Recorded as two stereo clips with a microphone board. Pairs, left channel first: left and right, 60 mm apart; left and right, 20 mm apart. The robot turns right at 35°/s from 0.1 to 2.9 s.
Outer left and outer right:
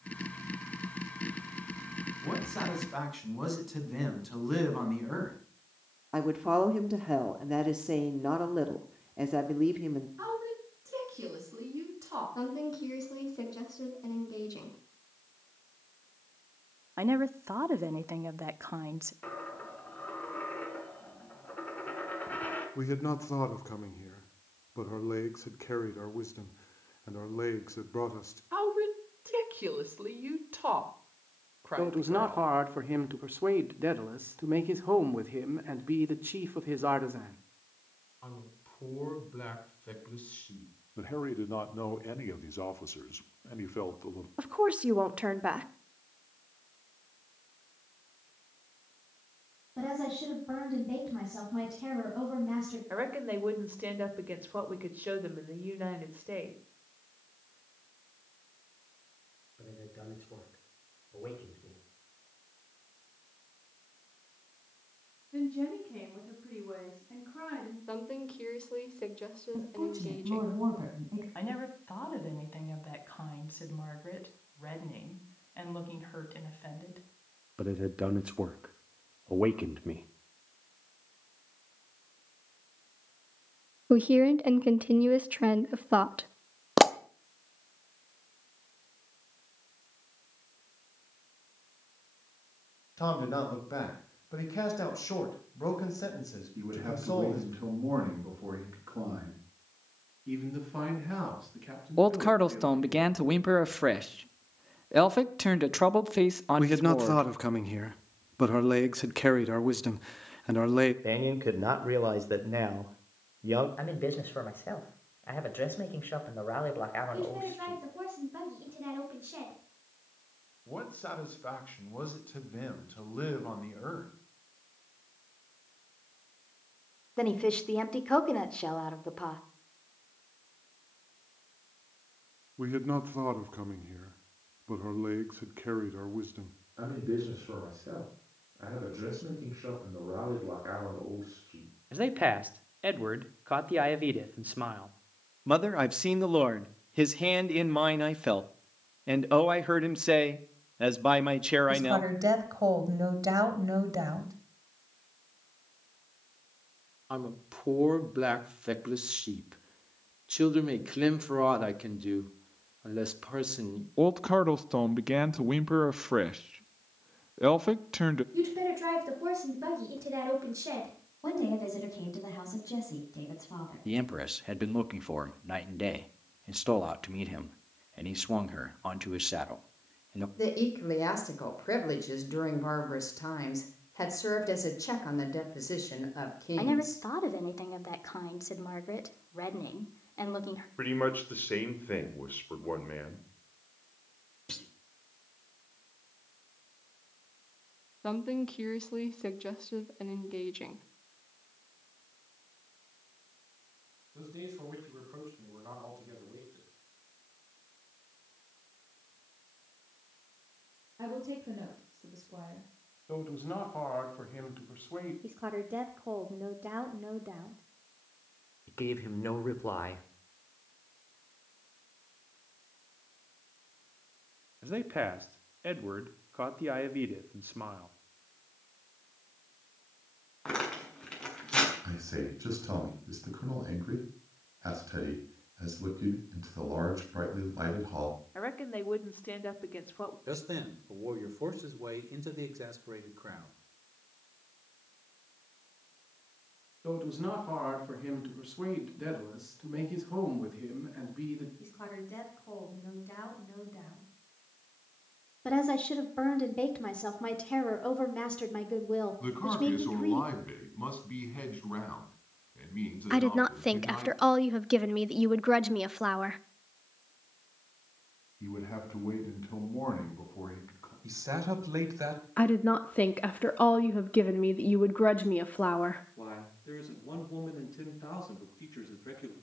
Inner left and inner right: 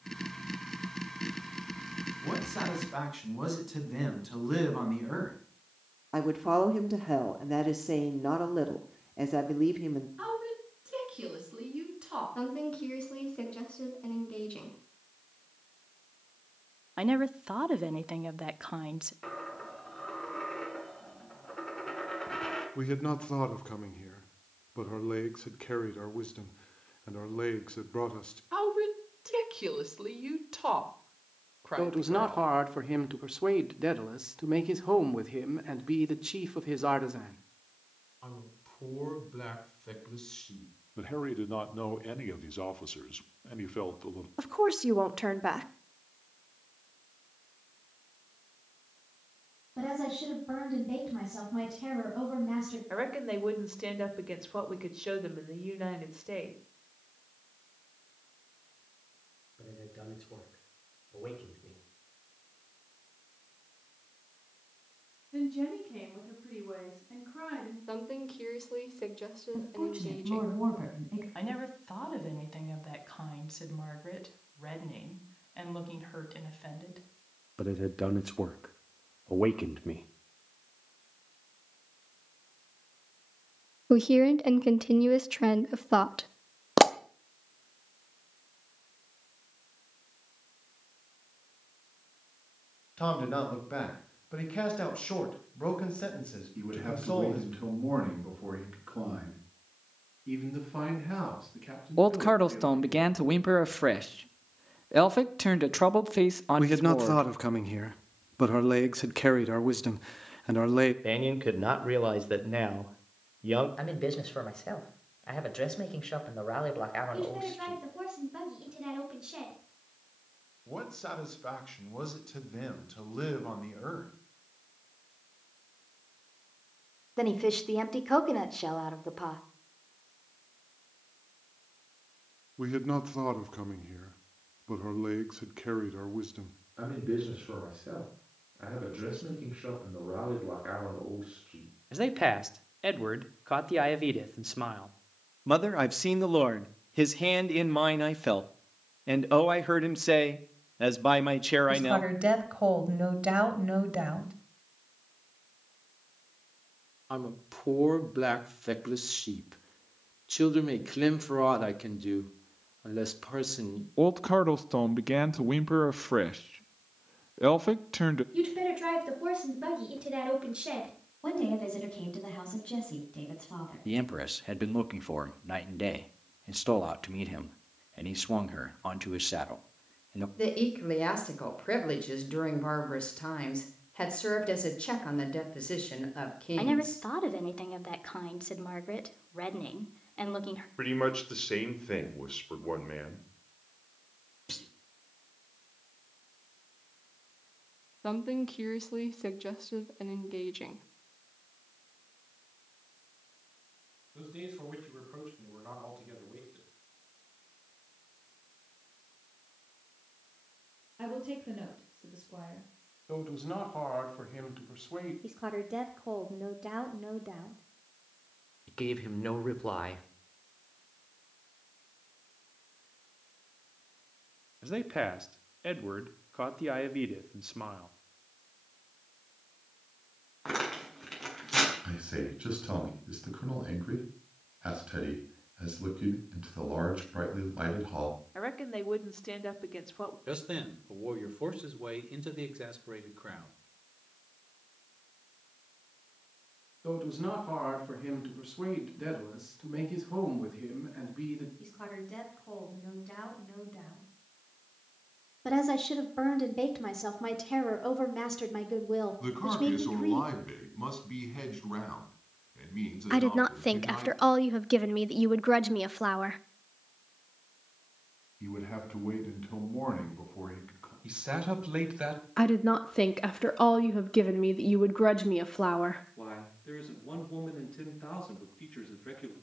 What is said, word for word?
What satisfaction was it to them to live on the earth? I would follow him to hell, and that is saying not a little, as I believe him in. How ridiculously you talk. Something curiously suggestive and engaging. I never thought of anything of that kind. We had not thought of coming here, but our legs had carried our wisdom, and our legs had brought us to. How ridiculously you talk. So it was not hard for him to persuade Daedalus to make his home with him and be the chief of his artisan. I'm a poor, black, feckless sheep. But Harry did not know any of these officers, and he felt a little. Of course you won't turn back. But as I should have burned and baked myself, my terror overmastered. I reckon they wouldn't stand up against what we could show them in the United States. But it had done its work, awakened me. Then Jenny came with her pretty ways and cried. And something curiously suggestive and engaging. Lord Warburton. I never thought of anything of that kind, said Margaret, reddening and looking hurt and offended. But it had done its work, awakened me. Coherent and continuous trend of thought. Tom did not look back, but he cast out short, broken sentences. He would have to wait until morning before he could climb. Even the fine house, the captain. Old Cardlestone began to whimper afresh. Elphick turned a troubled face on his board. We had not thought of coming here, but our legs had carried our wisdom, and our legs. Banyan could not realize that now, young. I'm in business for myself. I have a dressmaking shop in the Raleigh block out on Old Street. We'd better drive the horse and buggy into that open shed. What satisfaction was it to them to live on the earth? Then he fished the empty coconut shell out of the pot. We had not thought of coming here, but our legs had carried our wisdom. I'm in business for myself. I have a dressmaking shop in the Raleigh block out on Old Street. As they passed, Edward caught the eye of Edith and smiled. Mother, I've seen the Lord. His hand in mine I felt. And oh, I heard him say, as by my chair I knelt. Her death cold, no doubt, no doubt. I'm a poor, black, feckless sheep. Children may climb for aught I can do, unless person. Old Cardlestone began to whimper afresh. Elphick turned to. You'd better drive the horse and buggy into that open shed. One day a visitor came to the house of Jesse, David's father. The Empress had been looking for him night and day, and stole out to meet him, and he swung her onto his saddle. And the, the ecclesiastical privileges during barbarous times had served as a check on the deposition of kings. I never thought of anything of that kind, said Margaret, reddening and looking her. Pretty much the same thing, whispered one man. Something curiously suggestive and engaging. Those days for which you reproached me were not altogether wasted. I will take the note, said the squire. Though it was not hard for him to persuade. He's caught her death cold, no doubt, no doubt. He gave him no reply. As they passed, Edward caught the eye of Edith and smiled. I say, just tell me, is the colonel angry? Asked Teddy, as looking into the large, brightly lighted hall. I reckon they wouldn't stand up against what... Just then, a warrior forced his way into the exasperated crowd. Though it was not hard for him to persuade Daedalus to make his home with him and be the... He's caught her death cold, no doubt, no doubt. But as I should have burned and baked myself, my terror overmastered my goodwill. The carcass or live bait must be hedged round. It means I did not think, after all you have given me, that you would grudge me a flower. He would have to wait until morning before he could come. He sat up late that... I did not think, after all you have given me, that you would grudge me a flower. Why, there isn't one woman in ten thousand who features a Dracula.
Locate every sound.
2.2 s a man speaking: 25° left (ahead or behind), 6.5 m; by 5.4 s centre (ahead or behind), 6.5 m
6.1 s a woman speaking: 15° right (ahead or behind), 1.4 m
10.2 s a woman speaking: 55° right (ahead or behind), 9.5 m
12.3 s a woman speaking: 80° left, 6 m
17.0 s a woman speaking: 50° right (ahead or behind), 0.8 m
19.2 s a dropped coin: 25° left (ahead or behind), 2.5 m
22.8 s a man speaking: 55° left (ahead or behind), 1.4 m
28.5 s a woman speaking: 30° right (ahead or behind), 2.5 m
31.8 s a man speaking: 35° right (ahead or behind), 1.2 m
38.2 s a woman speaking: 30° left (ahead or behind), 4.5 m
41.0 s a man speaking: 50° left (ahead or behind), 1.3 m
44.4 s a woman speaking: 20° right (ahead or behind), 1.2 m
49.8 s a woman speaking: 10° right (ahead or behind), 7.5 m
52.9 s a woman speaking: 30° right (ahead or behind), 3 m
59.6 s a man speaking: 35° left (ahead or behind), 7.5 m
65.3 s a woman speaking: 15° left (ahead or behind), 7 m
67.9 s a woman speaking: 15° left (ahead or behind), 2.5 m
69.5 s a woman speaking: 80° right, 4.5 m
71.3 s a woman speaking: 30° left (ahead or behind), 4 m
77.6 s a man speaking: 15° right (ahead or behind), 0.8 m
83.9 s a woman speaking: 25° right (ahead or behind), 0.6 m
86.8 s a pop: centre (ahead or behind), 0.6 m
93.0 s a man speaking: 75° left (ahead or behind), 3.5 m
96.5 s a man speaking: 55° right (ahead or behind), 8 m
100.3 s a man speaking: 5° right (ahead or behind), 9 m
102.0 s a man speaking: centre (ahead or behind), 0.8 m
106.6 s a man speaking: centre (ahead or behind), 0.8 m
111.0 s a man speaking: 60° right (ahead or behind), 1.8 m
113.8 s a man speaking: 35° left (ahead or behind), 3 m
117.1 s a woman speaking: 35° right (ahead or behind), 8.5 m
120.7 s a man speaking: 25° left (ahead or behind), 3 m
127.2 s a woman speaking: 15° left (ahead or behind), 2 m
132.6 s a man speaking: 35° right (ahead or behind), 1.0 m
136.8 s a man speaking: 60° right (ahead or behind), 7 m
141.9 s a man speaking: 25° right (ahead or behind), 1.3 m
145.5 s a man speaking: 15° right (ahead or behind), 0.8 m
151.7 s a woman speaking: 75° right (ahead or behind), 3 m
157.1 s a woman speaking: 15° right (ahead or behind), 1.6 m
164.0 s a man speaking: 5° right (ahead or behind), 0.6 m
168.3 s a woman speaking: 50° right (ahead or behind), 7.5 m
171.2 s a woman speaking: 65° left (ahead or behind), 6 m
173.8 s a man speaking: 10° right (ahead or behind), 1.1 m
180.4 s a woman speaking: 65° left (ahead or behind), 2.5 m
186.6 s a woman speaking: 60° left (ahead or behind), 1.7 m
190.8 s a man speaking: 30° left (ahead or behind), 2.5 m
194.5 s a clunk: 10° left (ahead or behind), 1.7 m
198.0 s a woman speaking: 15° left (ahead or behind), 1.2 m
204.2 s a man speaking: 55° right (ahead or behind), 5.5 m
211.0 s a woman speaking: 65° right (ahead or behind), 9.5 m
213.1 s a man speaking: 30° left (ahead or behind), 4 m
215.2 s a woman speaking: 30° right (ahead or behind), 1.3 m
218.7 s a man speaking: 45° left (ahead or behind), 1.8 m
224.6 s a man speaking: 35° right (ahead or behind), 1.1 m
230.4 s tearing paper: 10° left (ahead or behind), 7 m
231.8 s a man speaking: 65° right (ahead or behind), 8.5 m
238.3 s a woman speaking: 30° left (ahead or behind), 1.5 m
240.3 s a man speaking: 65° right (ahead or behind), 2.5 m
246.8 s a man speaking: 5° right (ahead or behind), 9.5 m
251.6 s a woman speaking: 45° left (ahead or behind), 6.5 m
255.4 s a woman speaking: 20° left (ahead or behind), 2 m
259.2 s a man speaking: 25° left (ahead or behind), 5 m
263.1 s a woman speaking: 5° right (ahead or behind), 0.6 m
268.4 s a man speaking: 70° left (ahead or behind), 5 m
271.0 s a man speaking: 60° right (ahead or behind), 4 m
272.4 s a woman speaking: 25° left (ahead or behind), 0.8 m
276.2 s a man speaking: 75° left (ahead or behind), 9 m